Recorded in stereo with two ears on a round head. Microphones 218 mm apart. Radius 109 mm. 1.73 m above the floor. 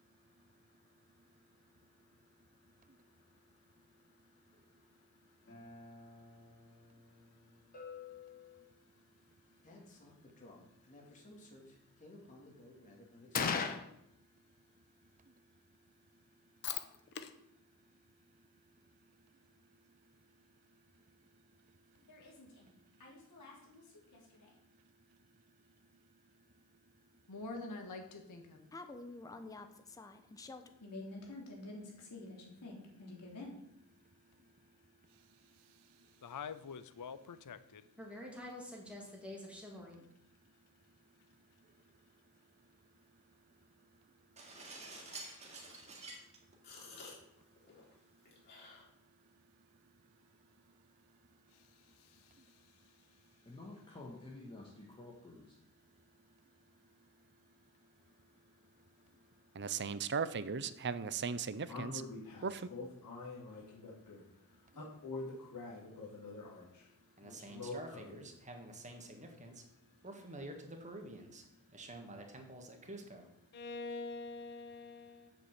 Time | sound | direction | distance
5.5 | a guitar | 50° left (ahead or behind) | 4 m
7.7 | a bell | 35° left (ahead or behind) | 3.5 m
9.6 | a man speaking | 30° left (ahead or behind) | 3 m
13.3 | a gunshot | 35° left (ahead or behind) | 1.1 m
16.6 | chewing | 45° left (ahead or behind) | 0.8 m
22.1 | a woman speaking | 85° left | 4.5 m
27.3 | a woman speaking | 85° left | 2 m
28.7 | a woman speaking | 15° left (ahead or behind) | 0.9 m
30.8 | a woman speaking | 65° left (ahead or behind) | 3.5 m
36.2 | a man speaking | 85° left | 0.7 m
38.0 | a woman speaking | 5° right (ahead or behind) | 2.5 m
44.4 | dishes clattering | 25° right (ahead or behind) | 2 m
46.6 | a gasp | 45° left (ahead or behind) | 4 m
53.5 | a man speaking | 20° left (ahead or behind) | 1.7 m
59.5 | a man speaking | 45° right (ahead or behind) | 0.5 m
61.7 | a man speaking | 85° left | 3.5 m
67.2 | a man speaking | 30° right (ahead or behind) | 1.6 m
73.5 | a violin | 45° left (ahead or behind) | 0.9 m